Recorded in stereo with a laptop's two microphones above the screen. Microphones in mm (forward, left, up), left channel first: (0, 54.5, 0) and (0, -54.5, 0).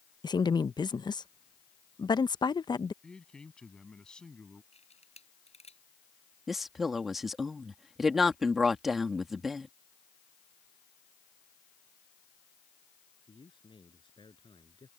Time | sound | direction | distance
0.2 | a woman speaking | 40° left (ahead or behind) | ?
3.0 | a man speaking | 10° left (ahead or behind) | ?
4.7 | a camera shutter | 70° left (ahead or behind) | ?
6.5 | a woman speaking | centre (ahead or behind) | ?
13.3 | a man speaking | 50° left (ahead or behind) | ?